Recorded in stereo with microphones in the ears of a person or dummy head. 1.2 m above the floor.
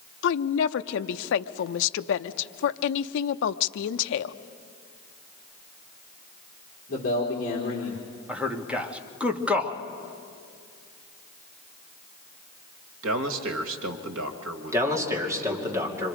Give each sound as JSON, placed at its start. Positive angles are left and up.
{"t": 0.2, "sound": "a woman speaking", "side_deg": 70, "distance_m": 0.7}
{"t": 6.9, "sound": "a man speaking", "side_deg": 45, "distance_m": 3.0}
{"t": 8.3, "sound": "a man speaking", "side_deg": -10, "distance_m": 1.5}
{"t": 13.0, "sound": "a man speaking", "side_deg": -75, "distance_m": 1.5}
{"t": 14.7, "sound": "a man speaking", "side_deg": -15, "distance_m": 3.0}